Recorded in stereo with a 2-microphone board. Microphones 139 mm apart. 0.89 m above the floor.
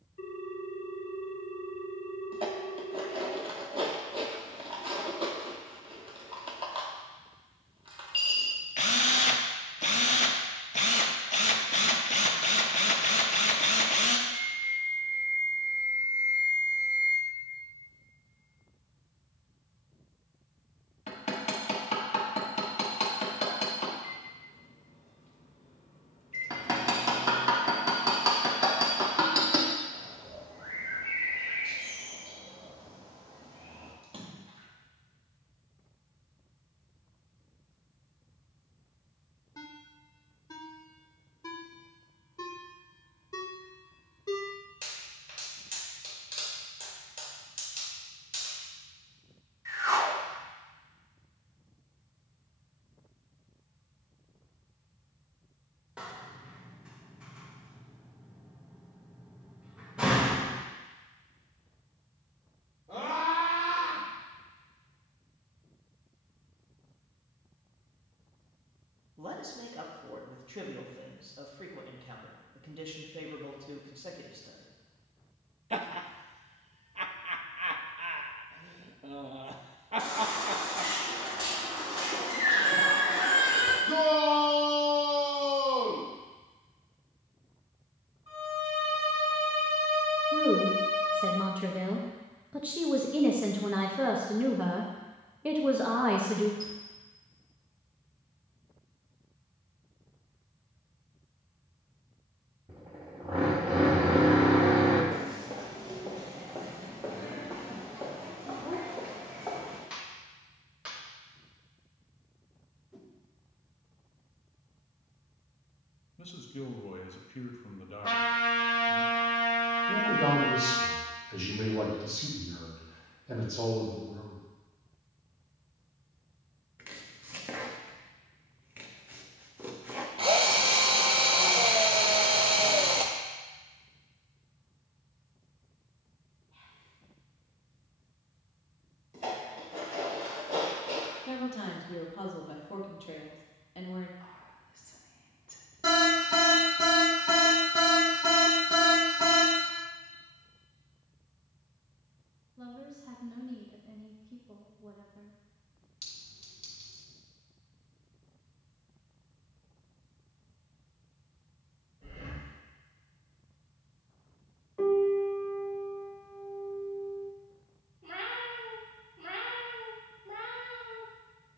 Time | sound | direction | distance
0.2 | a ringtone | 75° left (ahead or behind) | 1.1 m
2.3 | dishes clattering | 40° right (ahead or behind) | 0.9 m
8.8 | a drill | 60° left (ahead or behind) | 0.6 m
14.3 | a flute | 45° right (ahead or behind) | 1.1 m
21.1 | hammering | 50° left (ahead or behind) | 1.0 m
24.0 | a microwave | 60° left (ahead or behind) | 0.8 m
26.5 | hammering | 25° right (ahead or behind) | 1.1 m
29.9 | a bird | 40° right (ahead or behind) | 1.7 m
34.0 | a splash | 40° right (ahead or behind) | 0.7 m
39.6 | a ringtone | 25° left (ahead or behind) | 0.6 m
44.8 | a pop | 75° right (ahead or behind) | 1.5 m
49.6 | a whoosh | 20° right (ahead or behind) | 0.6 m
56.0 | a door slam | 10° right (ahead or behind) | 0.7 m
62.9 | a scream | 55° right (ahead or behind) | 3 m
69.2 | a man speaking | 45° right (ahead or behind) | 1.2 m
75.7 | laughter | 50° right (ahead or behind) | 0.5 m
80.0 | a baby crying | 40° right (ahead or behind) | 1.9 m
83.8 | a shout | 80° right | 1.9 m
88.3 | a violin | 45° right (ahead or behind) | 1.9 m
90.3 | a woman speaking | 10° right (ahead or behind) | 0.9 m
96.6 | a squeak | 30° right (ahead or behind) | 1.2 m
102.7 | a drill | 35° right (ahead or behind) | 1.3 m
105.1 | footsteps | 35° right (ahead or behind) | 1.0 m
109.9 | a clap | 10° right (ahead or behind) | 1.5 m
112.9 | a whoosh | 5° right (ahead or behind) | 0.8 m
116.2 | a man speaking | 50° left (ahead or behind) | 0.8 m
118.0 | a trumpet | 30° left (ahead or behind) | 1.0 m
119.9 | a man speaking | 50° right (ahead or behind) | 2 m
126.8 | chopping | 15° right (ahead or behind) | 0.6 m
130.2 | a drill | 40° right (ahead or behind) | 0.5 m
136.5 | whispering | 40° right (ahead or behind) | 0.8 m
139.1 | dishes clattering | 65° right (ahead or behind) | 2.5 m
141.3 | a woman speaking | 50° left (ahead or behind) | 1.1 m
144.2 | whispering | 70° right (ahead or behind) | 1.6 m
145.8 | an alarm | 30° right (ahead or behind) | 1.1 m
152.6 | a woman speaking | 30° right (ahead or behind) | 0.6 m
156.0 | a clink | 45° left (ahead or behind) | 1.2 m
162.0 | breathing | 55° right (ahead or behind) | 2.5 m
164.8 | a piano | 10° left (ahead or behind) | 0.8 m
168.0 | a cat meowing | 70° right (ahead or behind) | 1.3 m